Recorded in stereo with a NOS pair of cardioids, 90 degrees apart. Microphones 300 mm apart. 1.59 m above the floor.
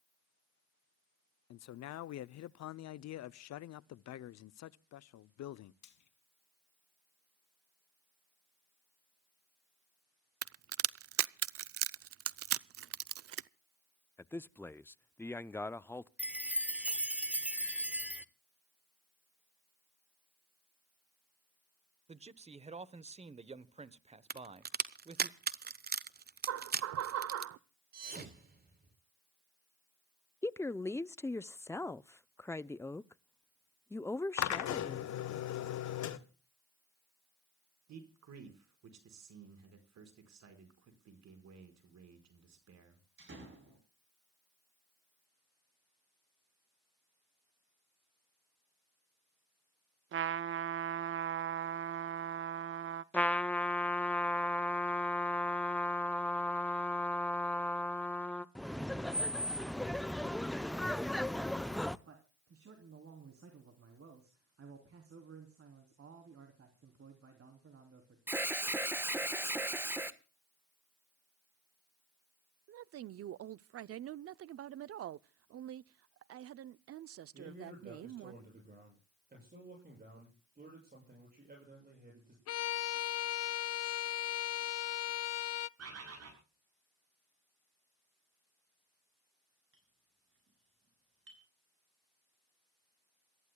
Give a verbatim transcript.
And so now we have hit upon the idea of shutting up the beggars in such special building. At this place, the Jangada halt. The gypsy had often seen the young prince pass by, with his... Keep your leaves to yourself, cried the oak. You overshadow me. Deep grief, which the scene had at first excited, quickly gave way to rage and despair. I will pass over in silence all the artifacts employed by Don Fernando for... Nothing, you old fright. I know nothing about him at all. Only, I had an ancestor of that name. One to the ground, and still looking down, blurted something which he evidently hated to...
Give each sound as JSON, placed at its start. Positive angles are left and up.
{"t": 1.5, "sound": "a man speaking", "azimuth_deg": 60, "distance_m": 0.7}
{"t": 5.8, "sound": "frying", "azimuth_deg": 70, "distance_m": 2.5}
{"t": 10.4, "sound": "a crack", "azimuth_deg": -50, "distance_m": 0.5}
{"t": 14.2, "sound": "a man speaking", "azimuth_deg": 5, "distance_m": 0.6}
{"t": 16.2, "sound": "a chime", "azimuth_deg": -5, "distance_m": 0.8}
{"t": 22.1, "sound": "a man speaking", "azimuth_deg": -20, "distance_m": 1.0}
{"t": 24.3, "sound": "a crack", "azimuth_deg": -30, "distance_m": 0.8}
{"t": 26.5, "sound": "laughter", "azimuth_deg": -60, "distance_m": 0.7}
{"t": 27.9, "sound": "a thud", "azimuth_deg": -30, "distance_m": 3.0}
{"t": 30.4, "sound": "a woman speaking", "azimuth_deg": 10, "distance_m": 0.5}
{"t": 34.4, "sound": "a drill", "azimuth_deg": 65, "distance_m": 1.3}
{"t": 37.9, "sound": "a man speaking", "azimuth_deg": -60, "distance_m": 5.0}
{"t": 43.2, "sound": "a door slam", "azimuth_deg": -40, "distance_m": 10.0}
{"t": 50.1, "sound": "a trumpet", "azimuth_deg": -45, "distance_m": 0.7}
{"t": 53.1, "sound": "a trumpet", "azimuth_deg": 5, "distance_m": 0.8}
{"t": 58.5, "sound": "laughter", "azimuth_deg": 0, "distance_m": 0.6}
{"t": 62.1, "sound": "a man speaking", "azimuth_deg": -50, "distance_m": 3.5}
{"t": 68.3, "sound": "an alarm", "azimuth_deg": -10, "distance_m": 1.2}
{"t": 72.7, "sound": "a woman speaking", "azimuth_deg": -50, "distance_m": 0.5}
{"t": 77.3, "sound": "a man speaking", "azimuth_deg": -30, "distance_m": 7.5}
{"t": 82.5, "sound": "a violin", "azimuth_deg": 55, "distance_m": 0.5}
{"t": 85.8, "sound": "a bird", "azimuth_deg": -55, "distance_m": 9.5}
{"t": 89.7, "sound": "a clink", "azimuth_deg": -45, "distance_m": 7.0}